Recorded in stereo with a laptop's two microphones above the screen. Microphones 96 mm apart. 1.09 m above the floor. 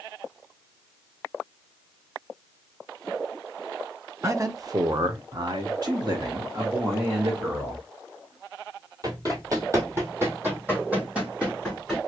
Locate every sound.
4.2 s a man speaking: 35° right (ahead or behind), 0.9 m; by 7.8 s 30° right (ahead or behind), 1.6 m
9.0 s running footsteps: 40° right (ahead or behind), 1.4 m; by 12.0 s 10° right (ahead or behind), 2.5 m